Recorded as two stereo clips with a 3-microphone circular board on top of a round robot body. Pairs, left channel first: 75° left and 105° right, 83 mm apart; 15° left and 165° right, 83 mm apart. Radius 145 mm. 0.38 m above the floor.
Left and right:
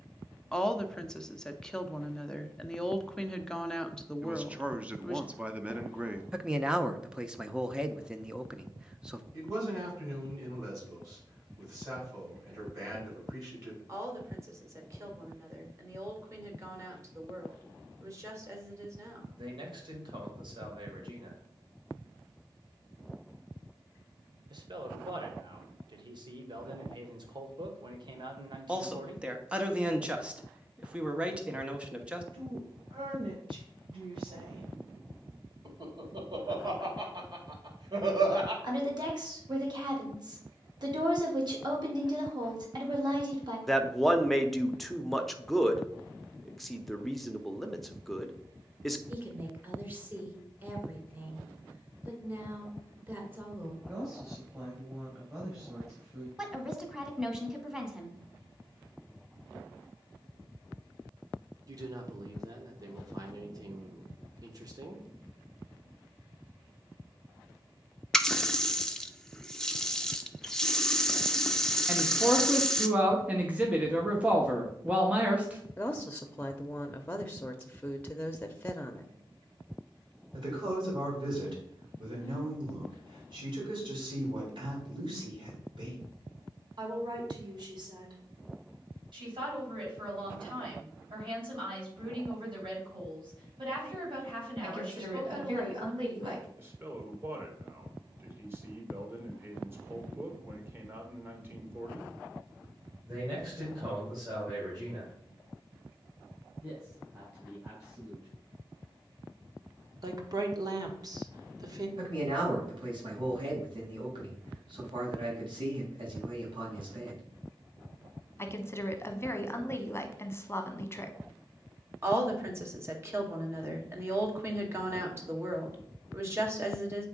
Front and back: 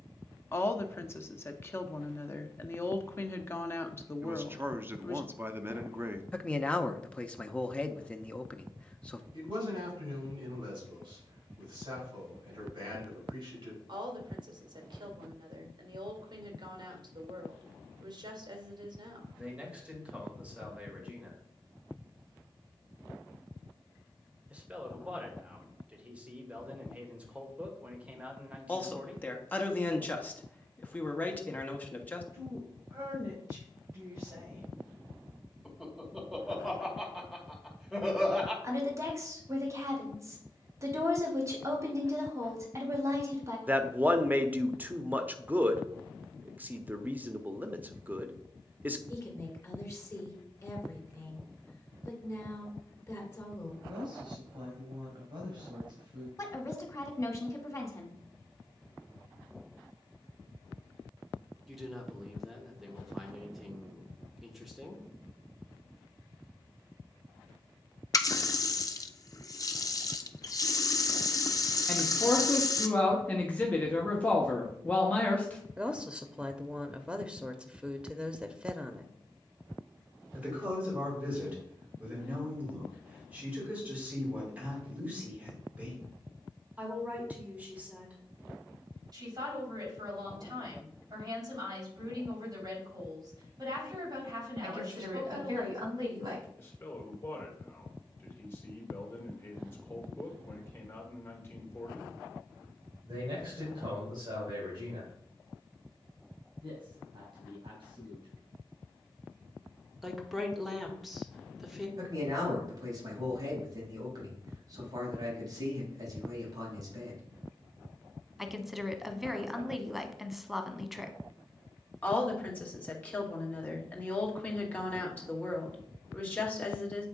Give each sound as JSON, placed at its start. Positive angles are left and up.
{"t": 0.5, "sound": "a woman speaking", "azimuth_deg": 0, "distance_m": 1.0}
{"t": 4.2, "sound": "a man speaking", "azimuth_deg": -155, "distance_m": 0.8}
{"t": 6.3, "sound": "a man speaking", "azimuth_deg": -40, "distance_m": 0.8}
{"t": 9.3, "sound": "a man speaking", "azimuth_deg": -150, "distance_m": 4.5}
{"t": 13.9, "sound": "a woman speaking", "azimuth_deg": -155, "distance_m": 1.9}
{"t": 19.3, "sound": "a man speaking", "azimuth_deg": -90, "distance_m": 2.0}
{"t": 24.5, "sound": "a man speaking", "azimuth_deg": -90, "distance_m": 1.6}
{"t": 28.7, "sound": "a man speaking", "azimuth_deg": -40, "distance_m": 1.3}
{"t": 32.3, "sound": "a woman speaking", "azimuth_deg": -120, "distance_m": 2.5}
{"t": 35.6, "sound": "laughter", "azimuth_deg": -75, "distance_m": 2.5}
{"t": 38.6, "sound": "a woman speaking", "azimuth_deg": -120, "distance_m": 2.5}
{"t": 43.7, "sound": "a man speaking", "azimuth_deg": 160, "distance_m": 1.0}
{"t": 49.1, "sound": "a woman speaking", "azimuth_deg": -40, "distance_m": 3.0}
{"t": 53.9, "sound": "a woman speaking", "azimuth_deg": -155, "distance_m": 3.0}
{"t": 56.4, "sound": "a woman speaking", "azimuth_deg": -25, "distance_m": 2.0}
{"t": 61.7, "sound": "a man speaking", "azimuth_deg": -80, "distance_m": 1.2}
{"t": 68.1, "sound": "a running tap", "azimuth_deg": -5, "distance_m": 0.8}
{"t": 71.9, "sound": "a man speaking", "azimuth_deg": -45, "distance_m": 1.4}
{"t": 75.8, "sound": "a woman speaking", "azimuth_deg": 130, "distance_m": 0.9}
{"t": 80.3, "sound": "a woman speaking", "azimuth_deg": -100, "distance_m": 2.5}
{"t": 86.8, "sound": "a woman speaking", "azimuth_deg": -95, "distance_m": 2.5}
{"t": 89.1, "sound": "a woman speaking", "azimuth_deg": -130, "distance_m": 4.5}
{"t": 94.6, "sound": "a woman speaking", "azimuth_deg": -125, "distance_m": 4.0}
{"t": 96.6, "sound": "a man speaking", "azimuth_deg": -45, "distance_m": 2.0}
{"t": 103.0, "sound": "a man speaking", "azimuth_deg": -145, "distance_m": 3.5}
{"t": 106.6, "sound": "a man speaking", "azimuth_deg": -155, "distance_m": 4.0}
{"t": 110.0, "sound": "a woman speaking", "azimuth_deg": -75, "distance_m": 1.7}
{"t": 112.0, "sound": "a man speaking", "azimuth_deg": -125, "distance_m": 3.0}
{"t": 118.4, "sound": "a woman speaking", "azimuth_deg": 110, "distance_m": 1.1}
{"t": 122.0, "sound": "a woman speaking", "azimuth_deg": -55, "distance_m": 1.9}